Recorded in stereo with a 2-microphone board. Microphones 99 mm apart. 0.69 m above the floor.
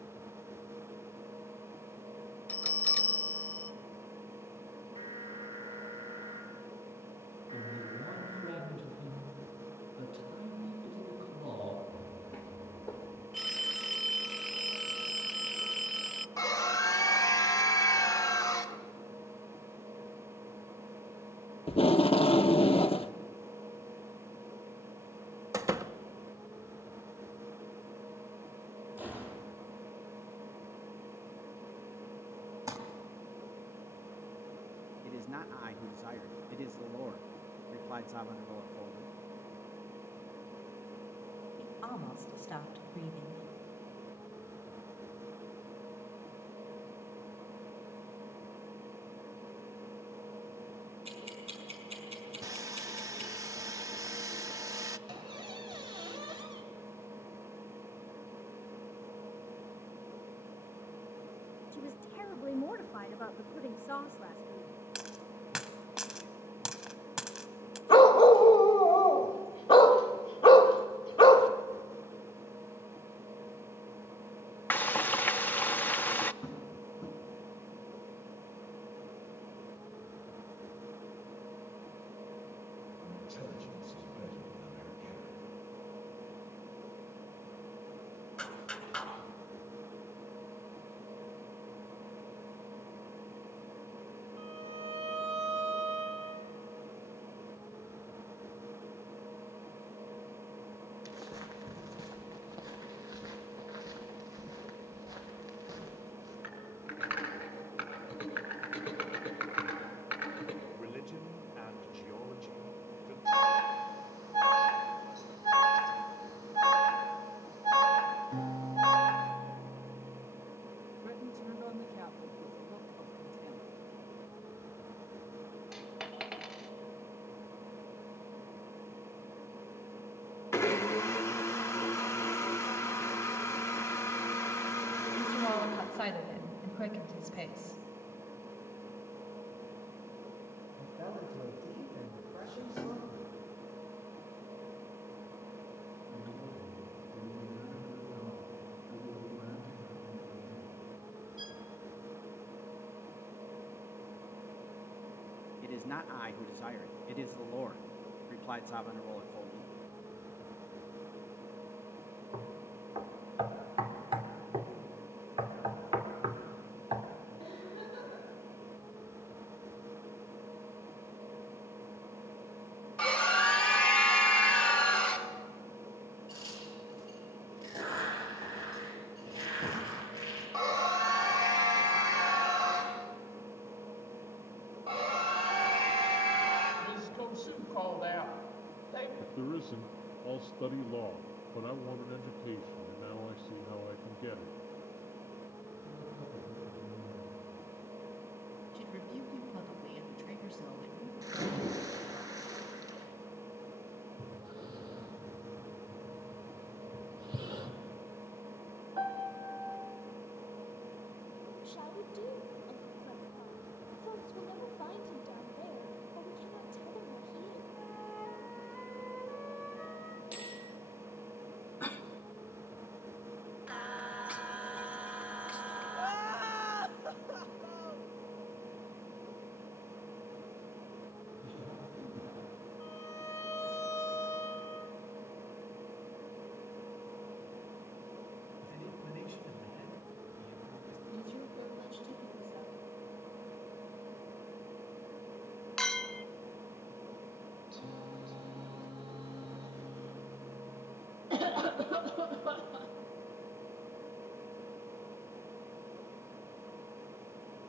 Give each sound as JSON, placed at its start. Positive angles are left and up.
{"t": 2.5, "sound": "a bell", "side_deg": 15, "distance_m": 0.8}
{"t": 5.0, "sound": "an alarm", "side_deg": -80, "distance_m": 6.0}
{"t": 7.5, "sound": "a man speaking", "side_deg": -75, "distance_m": 7.5}
{"t": 11.9, "sound": "footsteps", "side_deg": 20, "distance_m": 4.0}
{"t": 13.3, "sound": "a phone ringing", "side_deg": 0, "distance_m": 0.6}
{"t": 16.4, "sound": "a scream", "side_deg": 35, "distance_m": 1.1}
{"t": 21.7, "sound": "tape being pulled", "side_deg": 70, "distance_m": 0.7}
{"t": 25.5, "sound": "a door slam", "side_deg": -30, "distance_m": 0.7}
{"t": 29.0, "sound": "a gunshot", "side_deg": -20, "distance_m": 4.5}
{"t": 32.7, "sound": "crumpling", "side_deg": -35, "distance_m": 2.0}
{"t": 35.0, "sound": "a man speaking", "side_deg": -25, "distance_m": 0.6}
{"t": 41.6, "sound": "a woman speaking", "side_deg": 20, "distance_m": 1.6}
{"t": 51.0, "sound": "ticking", "side_deg": -85, "distance_m": 5.5}
{"t": 52.4, "sound": "sawing", "side_deg": -35, "distance_m": 0.6}
{"t": 55.1, "sound": "a squeak", "side_deg": -50, "distance_m": 2.0}
{"t": 61.7, "sound": "a woman speaking", "side_deg": 20, "distance_m": 0.5}
{"t": 65.0, "sound": "a dropped coin", "side_deg": -5, "distance_m": 1.0}
{"t": 67.9, "sound": "a dog barking", "side_deg": 50, "distance_m": 1.4}
{"t": 74.7, "sound": "frying", "side_deg": 20, "distance_m": 0.6}
{"t": 76.4, "sound": "tapping", "side_deg": 25, "distance_m": 6.0}
{"t": 83.0, "sound": "a man speaking", "side_deg": 0, "distance_m": 3.5}
{"t": 88.4, "sound": "a clap", "side_deg": 5, "distance_m": 3.5}
{"t": 94.4, "sound": "a violin", "side_deg": -75, "distance_m": 3.0}
{"t": 101.0, "sound": "footsteps", "side_deg": -35, "distance_m": 1.8}
{"t": 106.4, "sound": "typing on a keyboard", "side_deg": -15, "distance_m": 4.5}
{"t": 110.8, "sound": "a man speaking", "side_deg": -5, "distance_m": 1.7}
{"t": 113.2, "sound": "an alarm", "side_deg": -40, "distance_m": 3.5}
{"t": 118.3, "sound": "a guitar", "side_deg": -45, "distance_m": 3.0}
{"t": 121.0, "sound": "a man speaking", "side_deg": -30, "distance_m": 1.0}
{"t": 125.7, "sound": "a dropped coin", "side_deg": -5, "distance_m": 1.5}
{"t": 130.5, "sound": "a blender", "side_deg": 25, "distance_m": 0.7}
{"t": 135.2, "sound": "a woman speaking", "side_deg": 5, "distance_m": 4.0}
{"t": 140.8, "sound": "a man speaking", "side_deg": -40, "distance_m": 3.0}
{"t": 142.8, "sound": "a piano", "side_deg": 20, "distance_m": 0.9}
{"t": 146.1, "sound": "a man speaking", "side_deg": -30, "distance_m": 9.5}
{"t": 151.4, "sound": "a violin", "side_deg": -55, "distance_m": 1.5}
{"t": 155.6, "sound": "a man speaking", "side_deg": 20, "distance_m": 0.8}
{"t": 162.3, "sound": "knocking", "side_deg": -65, "distance_m": 1.9}
{"t": 167.4, "sound": "a giggle", "side_deg": -75, "distance_m": 8.0}
{"t": 173.0, "sound": "a scream", "side_deg": 10, "distance_m": 3.5}
{"t": 176.3, "sound": "a crack", "side_deg": -55, "distance_m": 9.5}
{"t": 180.5, "sound": "a scream", "side_deg": -40, "distance_m": 2.5}
{"t": 184.9, "sound": "a scream", "side_deg": -65, "distance_m": 4.5}
{"t": 186.8, "sound": "a woman speaking", "side_deg": 40, "distance_m": 3.0}
{"t": 189.2, "sound": "a man speaking", "side_deg": 45, "distance_m": 0.6}
{"t": 195.8, "sound": "a man speaking", "side_deg": -75, "distance_m": 7.5}
{"t": 198.7, "sound": "a woman speaking", "side_deg": 0, "distance_m": 5.5}
{"t": 201.2, "sound": "a splash", "side_deg": -35, "distance_m": 3.5}
{"t": 204.2, "sound": "breathing", "side_deg": -45, "distance_m": 2.0}
{"t": 209.0, "sound": "a piano", "side_deg": -50, "distance_m": 2.0}
{"t": 211.6, "sound": "a woman speaking", "side_deg": 45, "distance_m": 1.4}
{"t": 217.7, "sound": "a flute", "side_deg": -5, "distance_m": 5.0}
{"t": 220.3, "sound": "a bell", "side_deg": -15, "distance_m": 5.5}
{"t": 221.8, "sound": "a cough", "side_deg": 20, "distance_m": 1.4}
{"t": 223.7, "sound": "singing", "side_deg": -15, "distance_m": 1.1}
{"t": 225.9, "sound": "crying", "side_deg": -25, "distance_m": 0.7}
{"t": 231.4, "sound": "a man speaking", "side_deg": -60, "distance_m": 5.0}
{"t": 232.8, "sound": "a violin", "side_deg": 30, "distance_m": 0.7}
{"t": 238.6, "sound": "a man speaking", "side_deg": 20, "distance_m": 4.5}
{"t": 241.1, "sound": "a woman speaking", "side_deg": -70, "distance_m": 4.5}
{"t": 245.8, "sound": "a clink", "side_deg": 5, "distance_m": 0.5}
{"t": 247.7, "sound": "singing", "side_deg": -55, "distance_m": 3.0}
{"t": 251.3, "sound": "a cough", "side_deg": -55, "distance_m": 0.9}